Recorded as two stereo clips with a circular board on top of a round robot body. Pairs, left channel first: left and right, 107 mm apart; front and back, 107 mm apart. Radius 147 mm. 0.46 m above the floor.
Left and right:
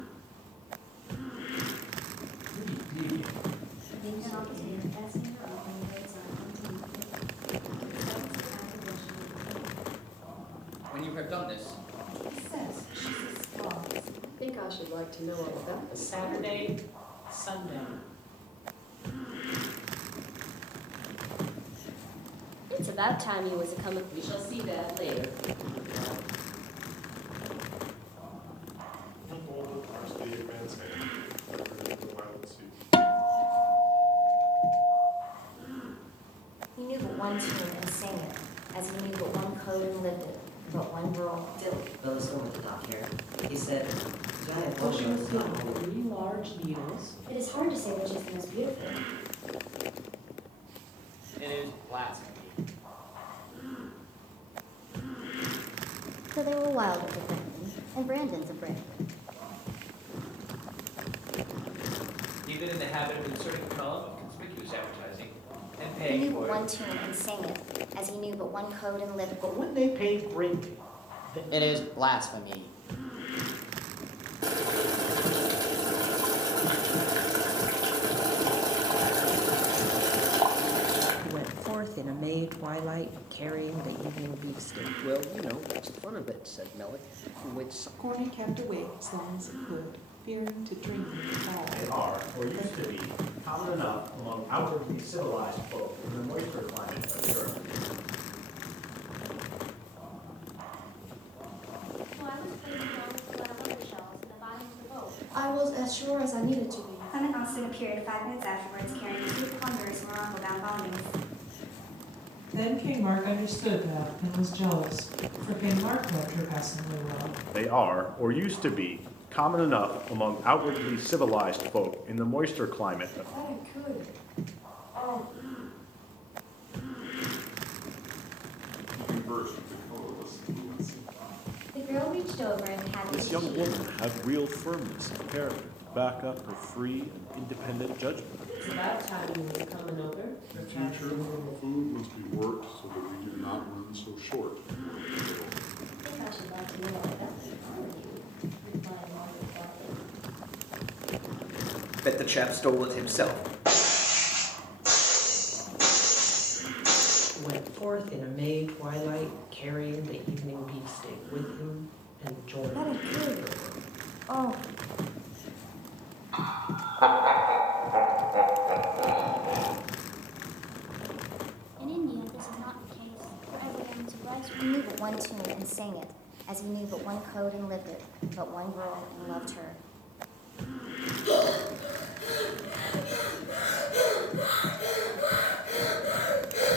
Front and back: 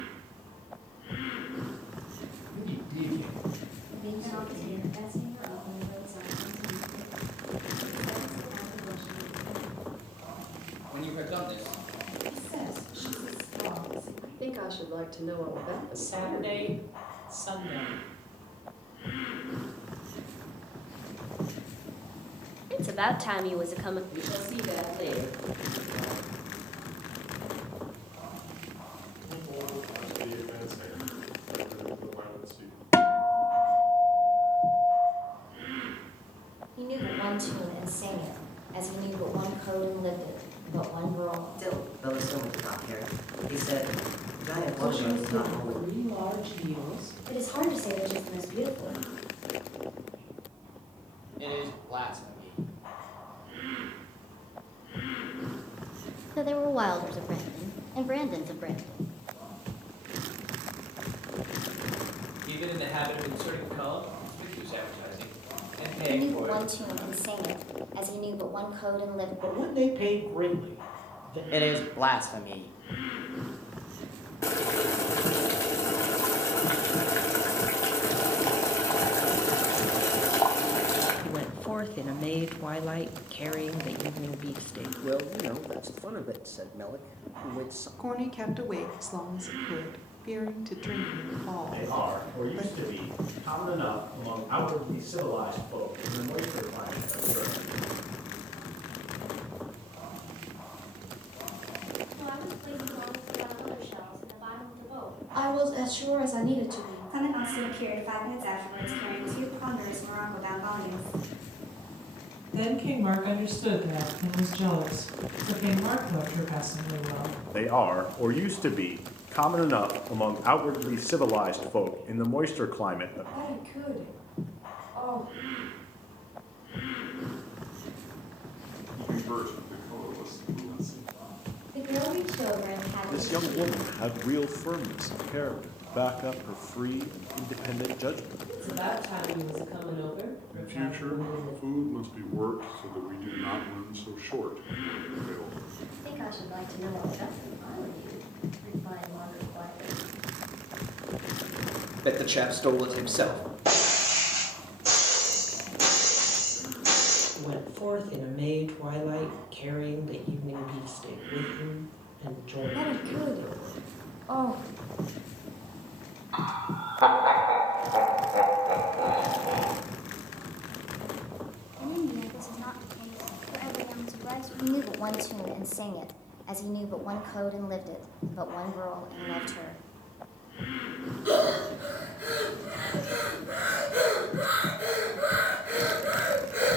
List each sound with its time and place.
2.5 s a man speaking: 145° left, 3 m; by 4.9 s 80° left, 1.5 m
3.9 s a woman speaking: 160° right, 4 m
10.9 s a man speaking: straight behind, 2.5 m
12.3 s a woman speaking: 175° right, 4.5 m
14.2 s a woman speaking: 135° left, 2 m
15.9 s a woman speaking: 170° left, 2.5 m
22.7 s a woman speaking: 100° right, 1.1 m
24.1 s a woman speaking: 170° right, 4 m
29.3 s a man speaking: straight behind, 3.5 m
32.9 s a guitar: 65° left, 0.5 m
36.8 s a woman speaking: 160° left, 2 m
41.6 s a man speaking: 75° right, 3 m
44.8 s a woman speaking: 170° right, 1.4 m
47.3 s a woman speaking: 65° right, 1.9 m
51.4 s a man speaking: 155° right, 2 m
56.4 s a woman speaking: 80° right, 1.1 m
62.5 s a man speaking: 165° left, 4 m
66.1 s a woman speaking: 175° right, 1.5 m
69.4 s a man speaking: 170° right, 2 m
71.5 s a man speaking: 60° left, 1.0 m
74.4 s boiling: 55° right, 1.4 m
81.2 s a woman speaking: 70° right, 0.8 m
85.0 s a man speaking: 160° right, 0.9 m
88.0 s a woman speaking: 95° right, 1.3 m
91.7 s a man speaking: 160° right, 5 m
97.0 s a dropped coin: 75° right, 2 m
102.2 s a woman speaking: 165° left, 4 m
105.3 s a woman speaking: 145° right, 2.5 m
107.1 s a woman speaking: 175° left, 4 m
112.5 s a woman speaking: 150° right, 4.5 m
117.5 s a man speaking: 30° left, 0.8 m
123.3 s a woman speaking: 155° left, 3.5 m
129.0 s a man speaking: 145° right, 1.8 m
131.7 s a woman speaking: 170° left, 3 m
133.1 s a man speaking: 40° right, 0.8 m
138.5 s a woman speaking: 145° left, 2.5 m
140.5 s a man speaking: 110° left, 1.4 m
145.9 s a woman speaking: 115° right, 3 m
152.1 s a man speaking: 155° left, 1.1 m
153.7 s breaking glass: 160° right, 4 m
157.3 s a woman speaking: 170° left, 2 m
162.8 s a woman speaking: 150° right, 1.1 m
166.3 s laughter: 135° right, 1.8 m
171.8 s a woman speaking: 55° right, 1.1 m
174.6 s a woman speaking: 45° right, 1.0 m
181.2 s breathing: 110° left, 1.4 m